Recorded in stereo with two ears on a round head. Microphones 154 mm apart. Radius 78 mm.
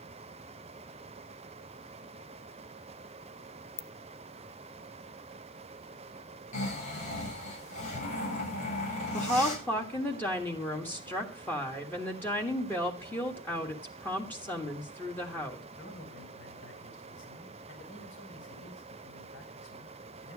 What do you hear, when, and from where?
3.8 s a ringtone: 55° left (ahead or behind), 0.6 m
6.5 s snoring: 45° left (ahead or behind), 5.5 m
9.1 s a woman speaking: 10° left (ahead or behind), 1.5 m
15.8 s a man speaking: 85° left, 4 m